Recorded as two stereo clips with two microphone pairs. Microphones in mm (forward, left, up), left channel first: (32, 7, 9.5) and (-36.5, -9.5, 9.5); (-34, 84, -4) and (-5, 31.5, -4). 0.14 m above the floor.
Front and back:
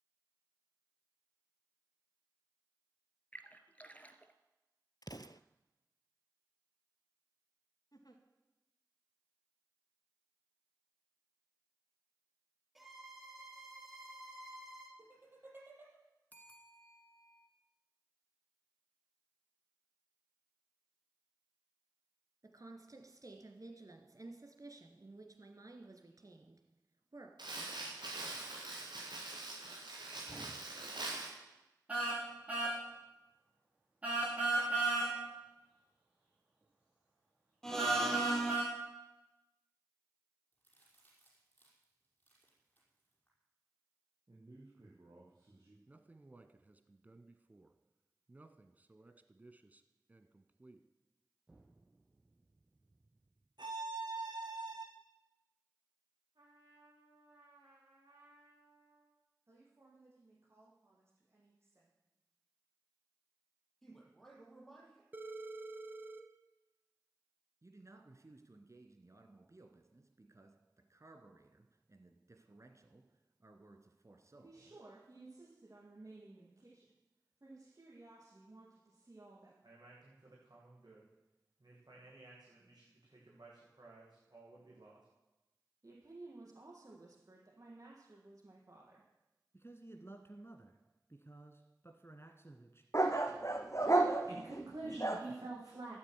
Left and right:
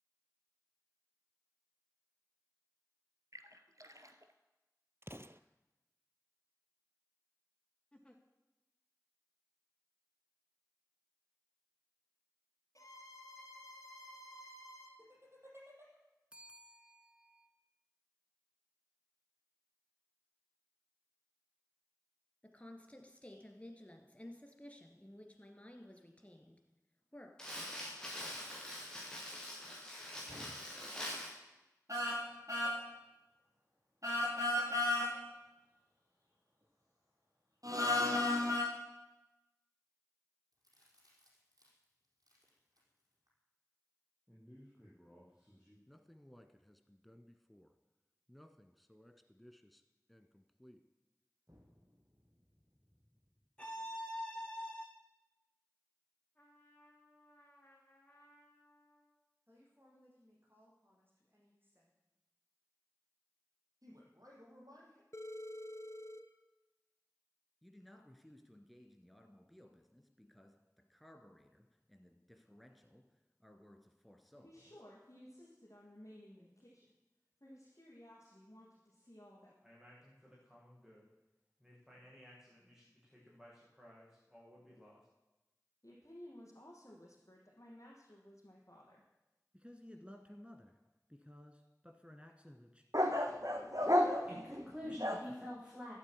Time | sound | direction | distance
3.3 | a splash | 55° right | 1.1 m
5.0 | an explosion | 10° right | 0.6 m
7.9 | a giggle | 45° left | 3 m
12.8 | a violin | 105° left | 3.5 m
15.0 | laughter | 110° right | 5 m
16.3 | a bell | 10° right | 1.5 m
22.4 | a woman speaking | straight behind | 2.5 m
27.4 | crumpling | 160° right | 5 m
30.3 | knocking | 65° right | 7.5 m
31.9 | a car horn | 95° right | 9 m
37.6 | a blender | 70° right | 2.5 m
40.5 | a crack | 55° right | 5.5 m
44.3 | a man speaking | 145° right | 5 m
45.9 | a man speaking | 160° right | 1.2 m
51.5 | an explosion | 90° right | 3 m
53.6 | a violin | 170° right | 2 m
56.4 | a trumpet | 175° right | 6 m
59.5 | a woman speaking | 115° right | 7.5 m
63.8 | a man speaking | 75° right | 5.5 m
65.1 | a phone ringing | 135° left | 1.7 m
67.6 | a man speaking | 155° right | 2 m
74.4 | a woman speaking | 150° left | 5.5 m
79.6 | a man speaking | 145° right | 9 m
85.8 | a woman speaking | 155° left | 5.5 m
89.5 | a man speaking | straight ahead | 1.3 m
92.9 | a dog barking | 35° right | 2.5 m
94.3 | a woman speaking | 135° right | 9.5 m